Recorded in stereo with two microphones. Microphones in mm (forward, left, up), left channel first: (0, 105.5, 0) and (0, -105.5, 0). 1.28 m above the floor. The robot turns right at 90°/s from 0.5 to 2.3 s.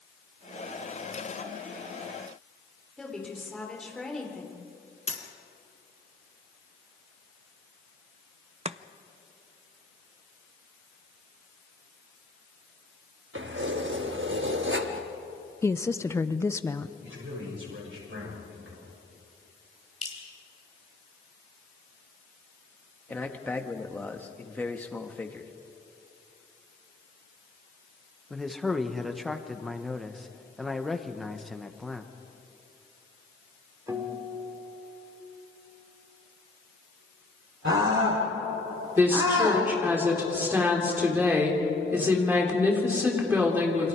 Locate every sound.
3.0 s a woman speaking: 5° left (ahead or behind), 4 m
5.1 s a dropped coin: 35° left (ahead or behind), 2.0 m
8.7 s chopping: 30° right (ahead or behind), 0.6 m
13.3 s keys jangling: 65° right (ahead or behind), 1.2 m
15.6 s a woman speaking: 15° left (ahead or behind), 0.7 m
17.0 s a man speaking: 70° right (ahead or behind), 7 m
20.0 s dripping: 30° left (ahead or behind), 3.5 m
23.1 s a man speaking: 10° left (ahead or behind), 1.5 m
28.3 s a man speaking: centre (ahead or behind), 1.3 m
33.9 s a guitar: 15° right (ahead or behind), 3 m
37.6 s a scream: 75° right (ahead or behind), 3.5 m
39.0 s a woman speaking: 10° right (ahead or behind), 4 m